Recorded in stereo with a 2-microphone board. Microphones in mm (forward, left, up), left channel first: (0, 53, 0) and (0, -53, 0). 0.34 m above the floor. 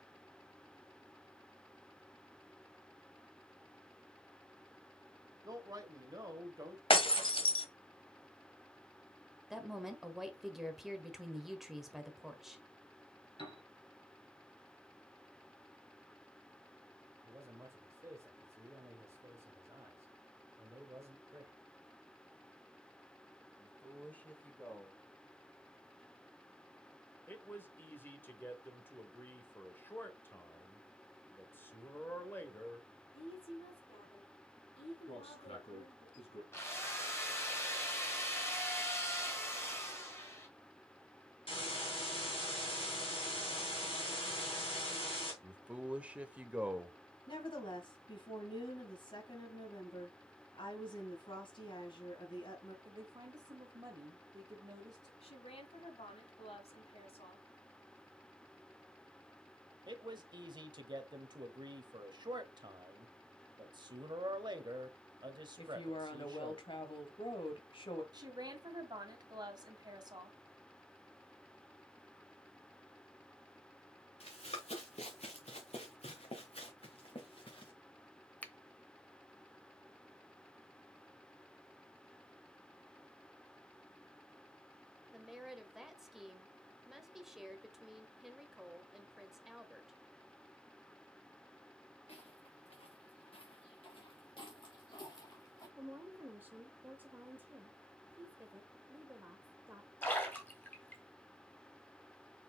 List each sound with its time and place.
5.4 s a man speaking: 35° right (ahead or behind), 1.6 m
6.9 s breaking glass: 60° left (ahead or behind), 1.1 m
9.5 s a woman speaking: 5° right (ahead or behind), 1.3 m
13.4 s a piano: 50° left (ahead or behind), 2.5 m
17.2 s a man speaking: 25° right (ahead or behind), 1.2 m
23.6 s a man speaking: 15° left (ahead or behind), 1.5 m
27.3 s a man speaking: 20° left (ahead or behind), 1.3 m
33.1 s a woman speaking: 65° left (ahead or behind), 4 m
35.1 s a man speaking: 70° left (ahead or behind), 3 m
36.5 s a drill: 25° left (ahead or behind), 2 m
41.5 s a hiss: 60° left (ahead or behind), 3.5 m
45.4 s a man speaking: 10° right (ahead or behind), 0.8 m
47.3 s a woman speaking: 50° left (ahead or behind), 3 m
52.9 s a woman speaking: 40° right (ahead or behind), 1.2 m
55.2 s a woman speaking: 65° left (ahead or behind), 2 m
59.9 s a man speaking: 45° right (ahead or behind), 1.1 m
65.6 s a woman speaking: 55° left (ahead or behind), 1.5 m
68.1 s a woman speaking: 40° right (ahead or behind), 2.0 m
74.2 s running footsteps: 75° left (ahead or behind), 3 m; by 77.7 s 55° left (ahead or behind), 3 m
78.4 s a finger snap: 15° left (ahead or behind), 0.9 m
85.1 s a woman speaking: 5° right (ahead or behind), 1.1 m
92.1 s footsteps: 75° left (ahead or behind), 3.5 m; by 95.7 s 35° left (ahead or behind), 3 m
95.8 s a woman speaking: 20° right (ahead or behind), 1.0 m
100.0 s a splash: 20° left (ahead or behind), 2.5 m